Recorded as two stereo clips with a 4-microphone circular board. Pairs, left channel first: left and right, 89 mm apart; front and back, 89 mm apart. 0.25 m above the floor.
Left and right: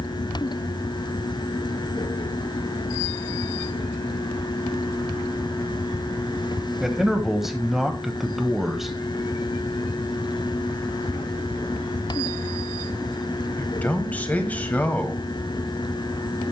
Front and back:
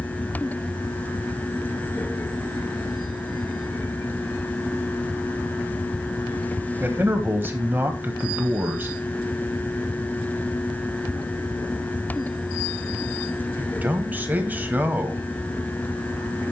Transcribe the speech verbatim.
At intervals, he knocked at the doors. You don't say so.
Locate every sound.
6.8 s a man speaking: 170° right, 1.3 m
13.6 s a man speaking: 140° left, 1.1 m